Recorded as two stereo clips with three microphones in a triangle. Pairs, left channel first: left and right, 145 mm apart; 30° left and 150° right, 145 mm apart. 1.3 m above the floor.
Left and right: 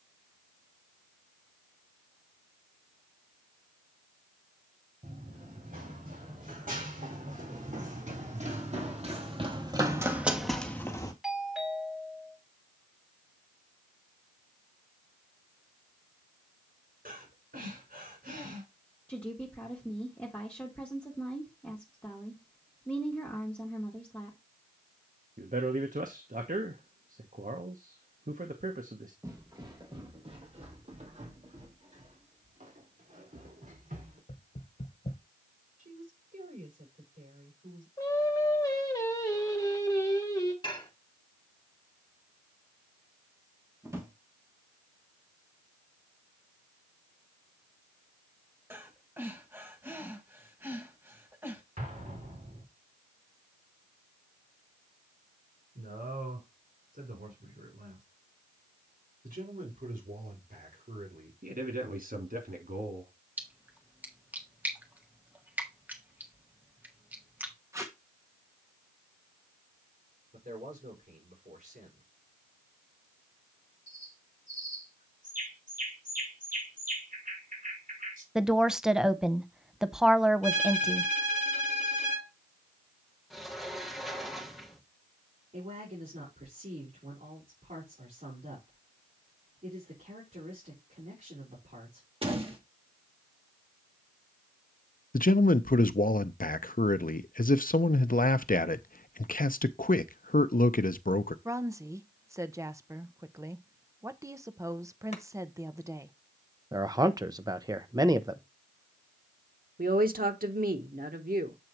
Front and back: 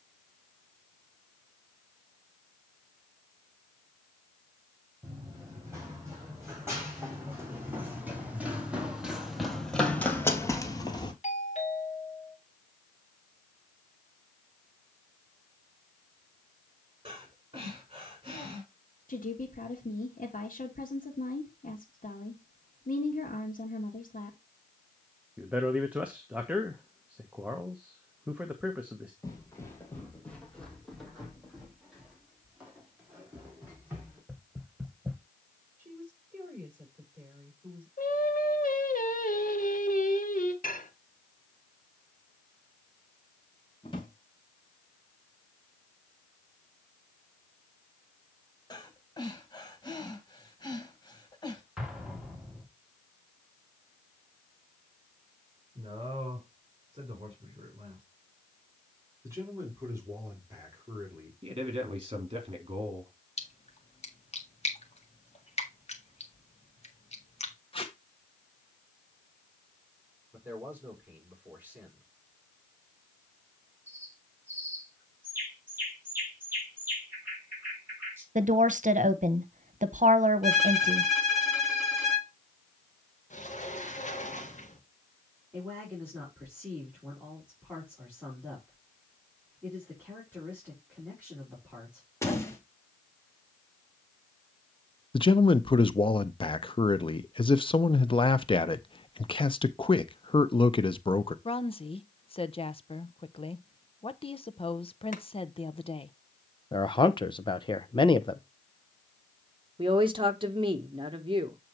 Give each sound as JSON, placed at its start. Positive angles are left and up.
{"t": 5.0, "sound": "running footsteps", "azimuth_deg": -80, "distance_m": 5.5}
{"t": 11.2, "sound": "a doorbell", "azimuth_deg": -5, "distance_m": 2.5}
{"t": 17.1, "sound": "breathing", "azimuth_deg": -95, "distance_m": 4.0}
{"t": 19.1, "sound": "a woman speaking", "azimuth_deg": 10, "distance_m": 2.0}
{"t": 25.4, "sound": "a man speaking", "azimuth_deg": -70, "distance_m": 1.1}
{"t": 29.2, "sound": "footsteps", "azimuth_deg": -30, "distance_m": 2.0}
{"t": 34.3, "sound": "knocking", "azimuth_deg": 125, "distance_m": 1.1}
{"t": 35.8, "sound": "a woman speaking", "azimuth_deg": -75, "distance_m": 5.5}
{"t": 38.0, "sound": "singing", "azimuth_deg": 25, "distance_m": 1.7}
{"t": 40.6, "sound": "dishes clattering", "azimuth_deg": 35, "distance_m": 1.8}
{"t": 43.8, "sound": "a drawer", "azimuth_deg": -25, "distance_m": 2.5}
{"t": 48.7, "sound": "breathing", "azimuth_deg": -20, "distance_m": 1.6}
{"t": 51.8, "sound": "an explosion", "azimuth_deg": -65, "distance_m": 3.5}
{"t": 55.8, "sound": "a man speaking", "azimuth_deg": -95, "distance_m": 4.0}
{"t": 59.2, "sound": "a man speaking", "azimuth_deg": -80, "distance_m": 3.5}
{"t": 61.4, "sound": "a man speaking", "azimuth_deg": -100, "distance_m": 3.0}
{"t": 63.4, "sound": "a splash", "azimuth_deg": -10, "distance_m": 1.7}
{"t": 67.7, "sound": "tape being pulled", "azimuth_deg": -20, "distance_m": 1.3}
{"t": 70.3, "sound": "a man speaking", "azimuth_deg": -75, "distance_m": 4.5}
{"t": 73.9, "sound": "a bird", "azimuth_deg": -75, "distance_m": 5.0}
{"t": 78.3, "sound": "a woman speaking", "azimuth_deg": -175, "distance_m": 0.8}
{"t": 80.4, "sound": "a violin", "azimuth_deg": -60, "distance_m": 4.0}
{"t": 83.3, "sound": "a sliding door", "azimuth_deg": 0, "distance_m": 2.0}
{"t": 85.5, "sound": "a man speaking", "azimuth_deg": -70, "distance_m": 4.5}
{"t": 92.2, "sound": "a door slam", "azimuth_deg": -40, "distance_m": 1.8}
{"t": 95.1, "sound": "a man speaking", "azimuth_deg": 80, "distance_m": 0.6}
{"t": 101.5, "sound": "a woman speaking", "azimuth_deg": -20, "distance_m": 0.6}
{"t": 105.1, "sound": "chopping", "azimuth_deg": 50, "distance_m": 1.2}
{"t": 106.7, "sound": "a man speaking", "azimuth_deg": -30, "distance_m": 0.7}
{"t": 109.8, "sound": "a woman speaking", "azimuth_deg": -95, "distance_m": 1.3}